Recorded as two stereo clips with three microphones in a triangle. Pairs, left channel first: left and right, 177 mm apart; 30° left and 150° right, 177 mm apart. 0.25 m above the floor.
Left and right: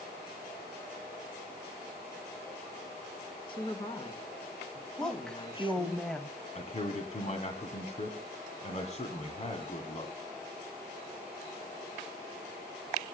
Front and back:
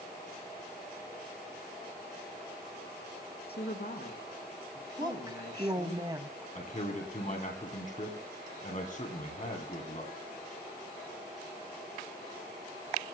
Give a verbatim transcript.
To the ball. Look, the old man. I carried it to my African trip, and I certainly had good luck.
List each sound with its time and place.
3.5 s a woman speaking: 30° left, 3 m
5.0 s a woman speaking: 170° left, 1.4 m
6.5 s a man speaking: 55° left, 2.5 m